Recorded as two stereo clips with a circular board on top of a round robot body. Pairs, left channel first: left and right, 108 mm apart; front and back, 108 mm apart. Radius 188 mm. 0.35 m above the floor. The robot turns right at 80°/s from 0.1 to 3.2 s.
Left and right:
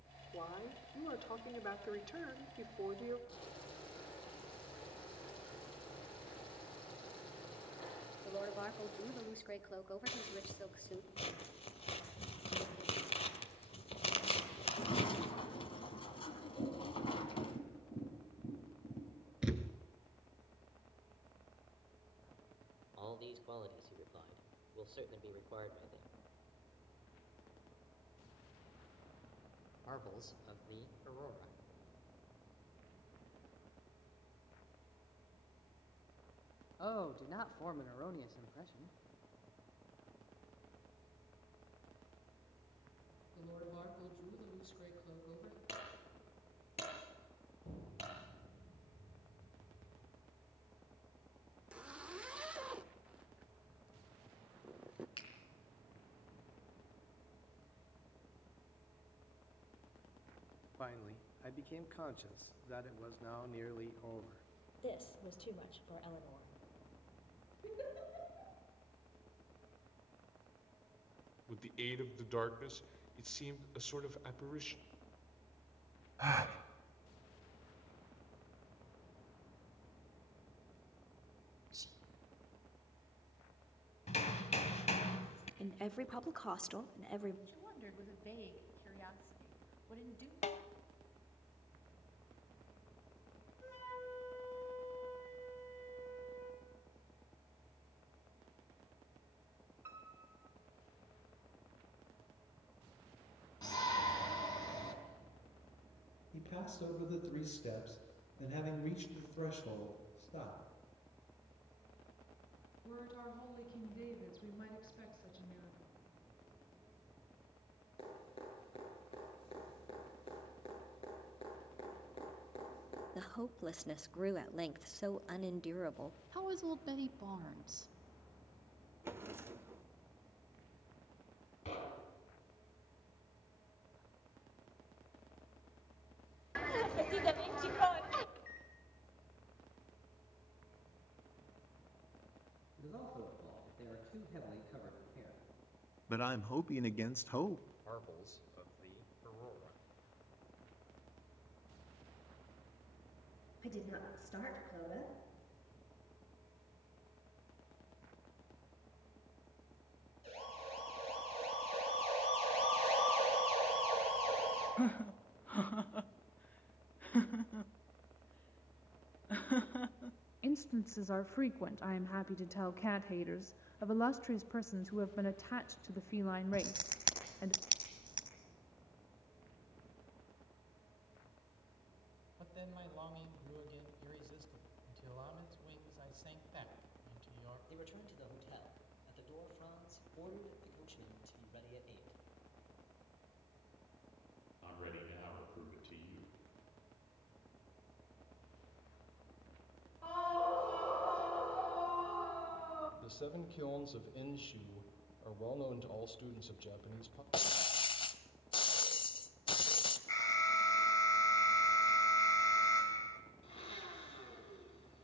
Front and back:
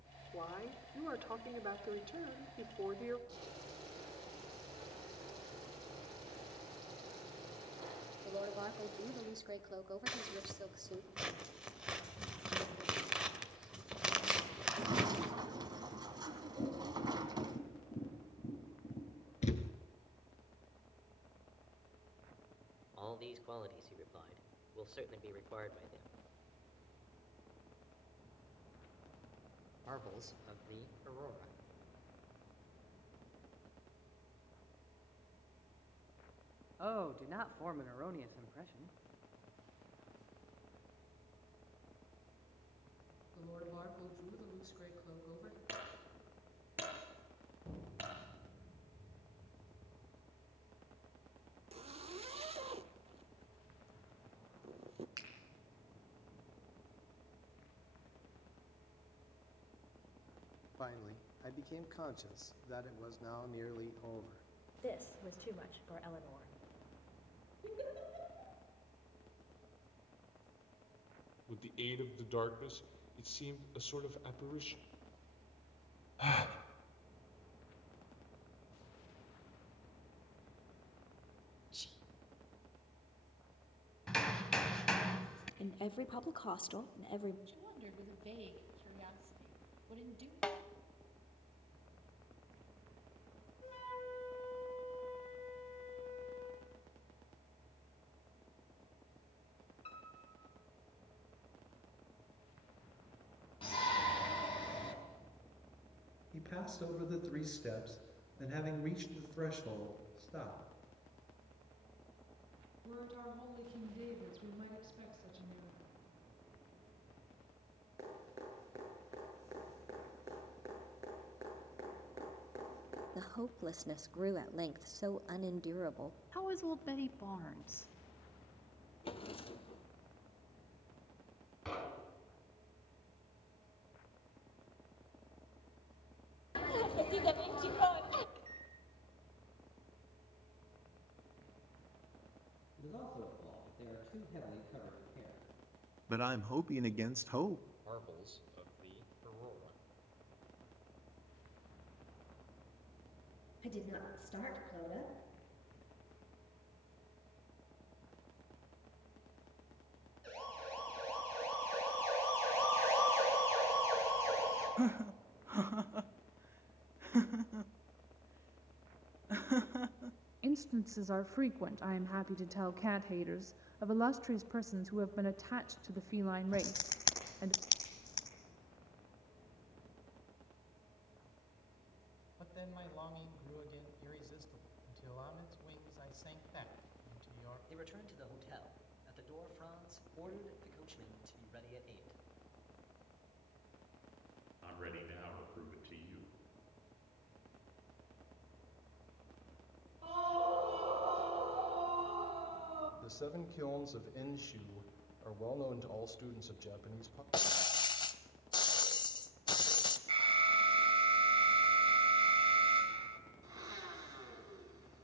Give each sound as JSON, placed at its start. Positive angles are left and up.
{"t": 0.3, "sound": "a woman speaking", "azimuth_deg": 40, "distance_m": 2.0}
{"t": 3.3, "sound": "boiling", "azimuth_deg": 130, "distance_m": 9.0}
{"t": 8.2, "sound": "a woman speaking", "azimuth_deg": 160, "distance_m": 1.8}
{"t": 10.1, "sound": "scissors", "azimuth_deg": 100, "distance_m": 2.5}
{"t": 14.7, "sound": "a sliding door", "azimuth_deg": 130, "distance_m": 1.4}
{"t": 16.6, "sound": "tapping", "azimuth_deg": 35, "distance_m": 7.5}
{"t": 19.4, "sound": "a thud", "azimuth_deg": -10, "distance_m": 1.5}
{"t": 23.0, "sound": "a man speaking", "azimuth_deg": -100, "distance_m": 2.0}
{"t": 29.9, "sound": "a man speaking", "azimuth_deg": 130, "distance_m": 1.9}
{"t": 36.8, "sound": "a man speaking", "azimuth_deg": 115, "distance_m": 1.1}
{"t": 43.4, "sound": "a woman speaking", "azimuth_deg": 55, "distance_m": 6.5}
{"t": 45.7, "sound": "a clunk", "azimuth_deg": 110, "distance_m": 8.5}
{"t": 47.6, "sound": "an explosion", "azimuth_deg": 80, "distance_m": 7.0}
{"t": 51.7, "sound": "a zipper", "azimuth_deg": -170, "distance_m": 0.8}
{"t": 55.2, "sound": "a finger snap", "azimuth_deg": 125, "distance_m": 4.5}
{"t": 60.8, "sound": "a man speaking", "azimuth_deg": 25, "distance_m": 1.6}
{"t": 64.8, "sound": "a woman speaking", "azimuth_deg": 70, "distance_m": 2.5}
{"t": 67.6, "sound": "a giggle", "azimuth_deg": 135, "distance_m": 8.0}
{"t": 71.5, "sound": "a man speaking", "azimuth_deg": 5, "distance_m": 2.0}
{"t": 76.2, "sound": "a gasp", "azimuth_deg": -25, "distance_m": 1.3}
{"t": 81.7, "sound": "whispering", "azimuth_deg": -90, "distance_m": 1.3}
{"t": 84.1, "sound": "hammering", "azimuth_deg": 85, "distance_m": 2.0}
{"t": 85.6, "sound": "a woman speaking", "azimuth_deg": 10, "distance_m": 1.6}
{"t": 87.5, "sound": "a woman speaking", "azimuth_deg": 160, "distance_m": 3.0}
{"t": 90.4, "sound": "a snare drum", "azimuth_deg": 80, "distance_m": 0.8}
{"t": 93.6, "sound": "a flute", "azimuth_deg": 25, "distance_m": 7.5}
{"t": 99.8, "sound": "a piano", "azimuth_deg": -25, "distance_m": 5.0}
{"t": 103.6, "sound": "a shout", "azimuth_deg": 40, "distance_m": 6.5}
{"t": 106.3, "sound": "a man speaking", "azimuth_deg": 85, "distance_m": 7.0}
{"t": 112.8, "sound": "a woman speaking", "azimuth_deg": 140, "distance_m": 8.5}
{"t": 118.0, "sound": "dripping", "azimuth_deg": 120, "distance_m": 9.0}
{"t": 123.2, "sound": "a woman speaking", "azimuth_deg": -175, "distance_m": 1.0}
{"t": 126.3, "sound": "a woman speaking", "azimuth_deg": -60, "distance_m": 1.4}
{"t": 129.0, "sound": "a drawer", "azimuth_deg": -25, "distance_m": 1.1}
{"t": 131.7, "sound": "knocking", "azimuth_deg": 85, "distance_m": 4.0}
{"t": 136.6, "sound": "laughter", "azimuth_deg": 10, "distance_m": 1.4}
{"t": 138.3, "sound": "a microwave", "azimuth_deg": 165, "distance_m": 4.5}
{"t": 142.8, "sound": "a man speaking", "azimuth_deg": 20, "distance_m": 7.0}
{"t": 146.1, "sound": "a man speaking", "azimuth_deg": 135, "distance_m": 0.9}
{"t": 147.8, "sound": "a man speaking", "azimuth_deg": 150, "distance_m": 2.0}
{"t": 153.6, "sound": "a woman speaking", "azimuth_deg": 30, "distance_m": 9.0}
{"t": 160.2, "sound": "a siren", "azimuth_deg": 80, "distance_m": 9.0}
{"t": 164.8, "sound": "laughter", "azimuth_deg": 145, "distance_m": 0.8}
{"t": 170.4, "sound": "a woman speaking", "azimuth_deg": 140, "distance_m": 0.9}
{"t": 176.5, "sound": "a crack", "azimuth_deg": -45, "distance_m": 4.0}
{"t": 182.4, "sound": "a man speaking", "azimuth_deg": -50, "distance_m": 3.5}
{"t": 187.7, "sound": "a man speaking", "azimuth_deg": 100, "distance_m": 3.5}
{"t": 194.6, "sound": "a man speaking", "azimuth_deg": 110, "distance_m": 8.5}
{"t": 200.0, "sound": "a scream", "azimuth_deg": 170, "distance_m": 2.0}
{"t": 203.0, "sound": "a man speaking", "azimuth_deg": 55, "distance_m": 2.5}
{"t": 207.3, "sound": "breaking glass", "azimuth_deg": 50, "distance_m": 0.6}
{"t": 210.1, "sound": "an alarm", "azimuth_deg": 145, "distance_m": 2.5}
{"t": 213.4, "sound": "a blender", "azimuth_deg": 120, "distance_m": 4.0}